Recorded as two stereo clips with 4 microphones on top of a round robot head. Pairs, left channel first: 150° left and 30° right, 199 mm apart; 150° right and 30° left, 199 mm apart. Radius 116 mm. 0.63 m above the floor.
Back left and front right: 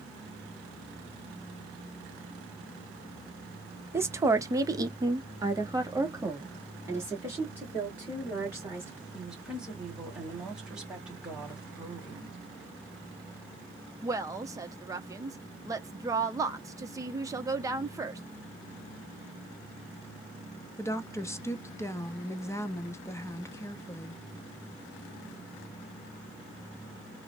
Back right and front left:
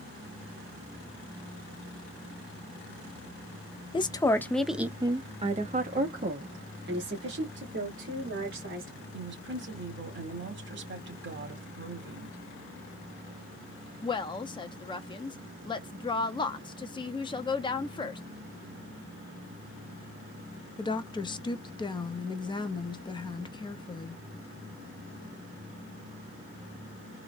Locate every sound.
3.9 s a woman speaking: 100° right, 0.9 m; by 9.0 s 50° left, 2.5 m
9.1 s a woman speaking: 55° left, 1.9 m
14.0 s a woman speaking: 95° right, 0.6 m
20.8 s a woman speaking: 155° right, 0.8 m